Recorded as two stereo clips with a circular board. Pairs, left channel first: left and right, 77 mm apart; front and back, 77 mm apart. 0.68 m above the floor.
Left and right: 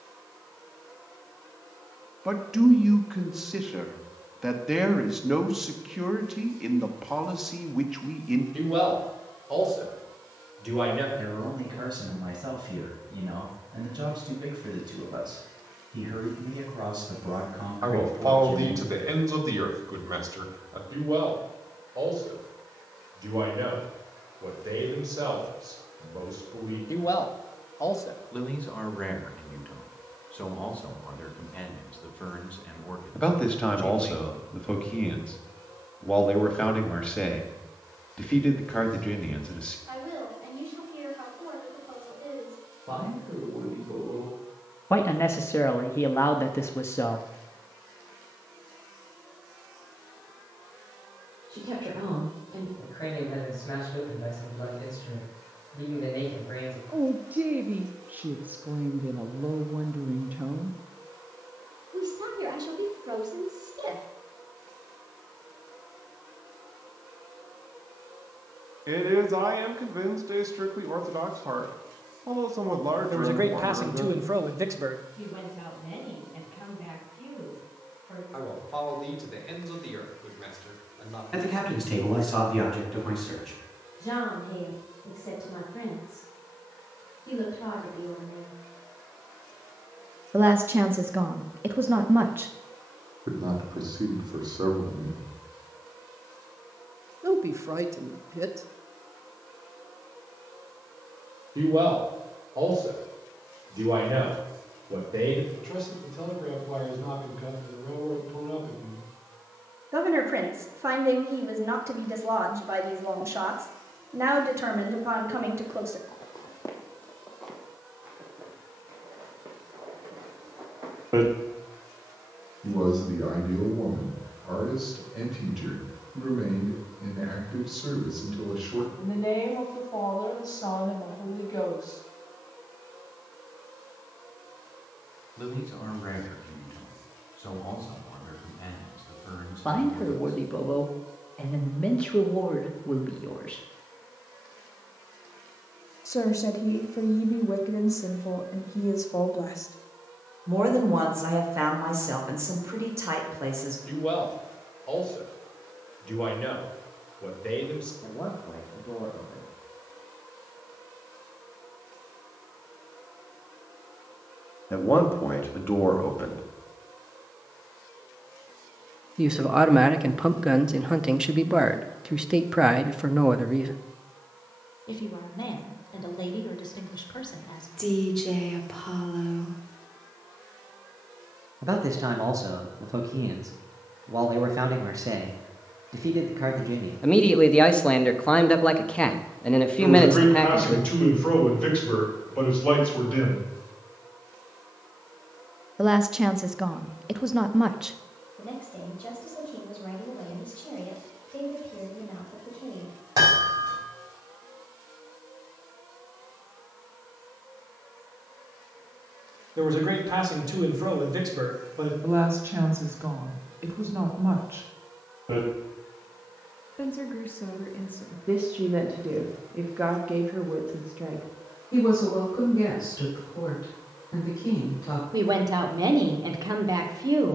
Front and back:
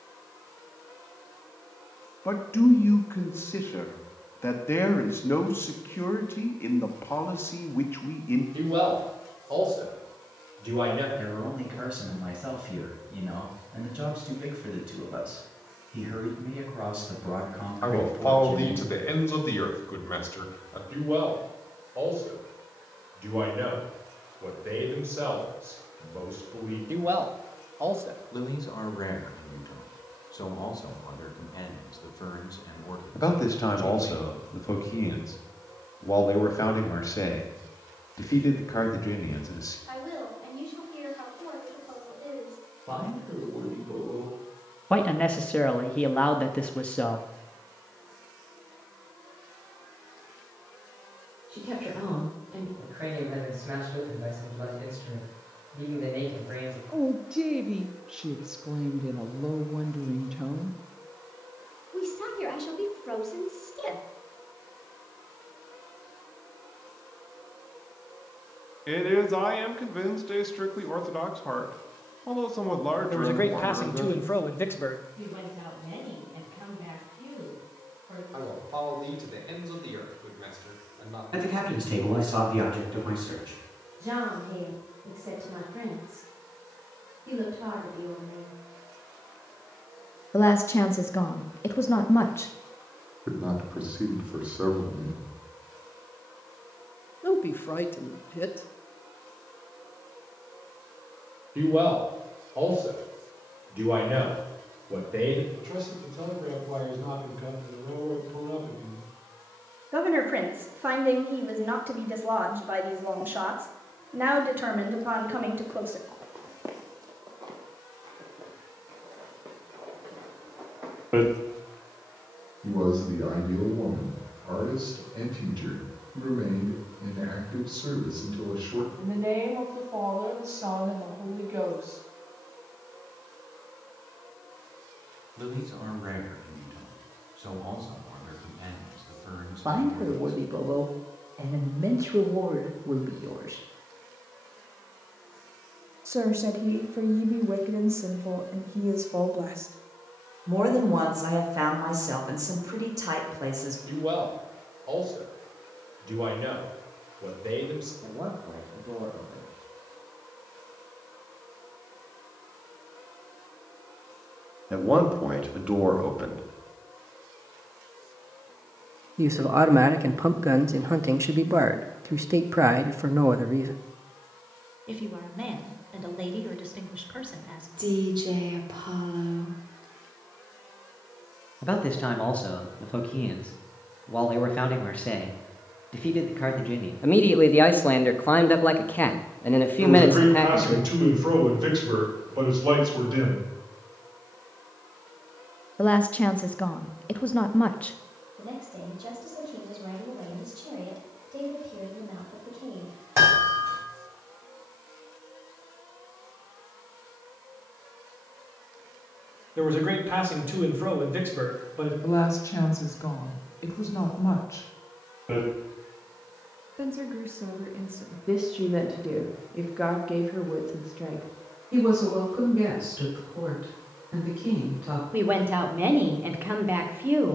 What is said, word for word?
But do you consider that there is no security in the policy which we in do well. Also, do I know? There were only Carson and myself here, you know, and the job's too big for the two of us. He hurried me across the broad concrete. I will follow thee to the ends of the earth, good master. Uh, do well. Also, do I know what they themselves most believe? Do well. Also, lilies are rare in Utah. So also are their companions, the ferns and orchids. About this time also, the Phocians, while they were founding Marseille, defeated the Carthaginians in a... I will, and you shall hear how poor the proposal is. Find her, worthy Bobo. Quite unnecessarily, he allowed that this was so. She kept her own, and the cranium had been smashed open by some blunt instrument, leaving the naked brains of... Oh, Davy! She exclaimed in a low, wondering tone. We sat here, I shall be frozen stiff. It is, I am convinced, a strictly orthodox heart, although somewhat larger. There was a great passing to and fro in Vicksburg. He went out many and come back few. I will follow thee to the ends of the earth, good master, and not... At the captain's table, I saw the object of my search. John came, except to my friends. He looked hard at the old man. The last chance is gone. It was not much. Could not proceed for several men. Don't be frightened, Pitt. Do well. Also, do I know what they... Trust that the telegraph wire has not been cut and the railroad torn up again. Governor Prince, finding he was not to be dislodged by these long shots, now determined upon coming to closer. But was the ideal woman, artist and teacher, who remained in active service until a short... In the name of the Father, the Son, and the Holy Ghost. Lilies are rare in Utah, so also are their companions, the ferns... Find her, worthy Bobo, and an immense reward will be yours. Sir, said he, for ye be wicked and sinful, and he is full blessed. More than once I have found myself in some pretty tight places. Do well. Also, do I know what they themselves... At one point, the door opened. At one point, a door opened. The use of automatic and pump guns in hunting should be barred, through state pride, if for no other reason. If you are a man, and a lady or distinguished person asks... D J Apollo... About this time also, the Phocians, while they were founding Marseille, defeated the Carthaginians. Immediately the Icelander climbed up like a cat, and in a few minutes the package was... to and fro in Vicksburg, but its lights were dim. The last chance is gone. It was not much. The next day, just as the king was riding away in his chariot, David appeared in the mouth of the cave. There was a great passing to and fro in Vicksburg, but... The last chance is gone. It was not much. But... Spencer grew sober instantly. This she meant to do, if God gave her wits and strength. He was a welcome guest at the court, and the king talked... We went out many, and come back few.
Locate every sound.
2.2 s a man speaking: 10° right, 0.9 m
8.5 s a man speaking: 175° right, 2.5 m
11.2 s a man speaking: 115° right, 4 m
17.8 s a man speaking: 55° right, 1.4 m
20.9 s a man speaking: 125° right, 2.5 m
26.9 s a man speaking: 130° left, 0.8 m
28.3 s a man speaking: 20° left, 1.1 m
33.1 s a man speaking: 15° left, 1.4 m
39.9 s a woman speaking: 150° right, 5 m
42.9 s a man speaking: 130° right, 3 m
44.9 s a man speaking: 65° left, 0.6 m
51.5 s a woman speaking: 105° right, 2.5 m
52.8 s a man speaking: 130° left, 3 m
56.9 s a woman speaking: 110° right, 0.6 m
61.9 s a woman speaking: 85° right, 1.6 m
68.9 s a man speaking: 85° right, 1.1 m
73.1 s a man speaking: 55° right, 0.7 m
75.2 s a woman speaking: straight behind, 4.5 m
78.3 s a man speaking: 175° left, 2.5 m
81.3 s a man speaking: straight behind, 4 m
84.0 s a woman speaking: 130° left, 3 m
90.3 s a woman speaking: 40° right, 0.6 m
93.3 s a man speaking: 105° right, 1.8 m
97.2 s a woman speaking: 55° right, 0.7 m
101.5 s a man speaking: 120° right, 1.7 m
105.5 s a man speaking: 175° left, 3.5 m
109.9 s a woman speaking: 130° right, 1.4 m
116.1 s footsteps: 105° left, 1.6 m; by 121.0 s 135° right, 5.5 m
121.1 s hammering: 120° right, 1.2 m
122.6 s a man speaking: 175° right, 4 m
129.0 s a woman speaking: 130° left, 3 m
135.4 s a man speaking: 145° left, 2.5 m
139.7 s a man speaking: 160° left, 1.1 m
146.1 s a woman speaking: 130° left, 1.0 m
150.5 s a woman speaking: 145° right, 2 m
153.9 s a man speaking: 165° left, 2 m
158.0 s a man speaking: 145° left, 1.1 m
164.7 s a man speaking: 120° left, 1.1 m
169.2 s a man speaking: 165° right, 0.6 m
174.9 s a woman speaking: 110° left, 1.3 m
177.8 s a woman speaking: 175° left, 1.6 m
181.6 s a man speaking: 70° right, 0.9 m
187.0 s a man speaking: 30° left, 0.6 m
189.8 s a man speaking: 165° left, 3 m
195.8 s a woman speaking: 20° right, 0.6 m
198.4 s a woman speaking: 160° left, 3 m
203.2 s a chime: 125° right, 4.5 m
209.6 s a man speaking: 120° right, 2 m
212.0 s a woman speaking: 40° right, 1.6 m
215.3 s hammering: 115° right, 4 m
216.8 s a woman speaking: 140° left, 1.1 m
218.3 s a woman speaking: 115° right, 1.1 m
221.7 s a woman speaking: 130° left, 2.5 m
225.1 s a woman speaking: 120° right, 1.3 m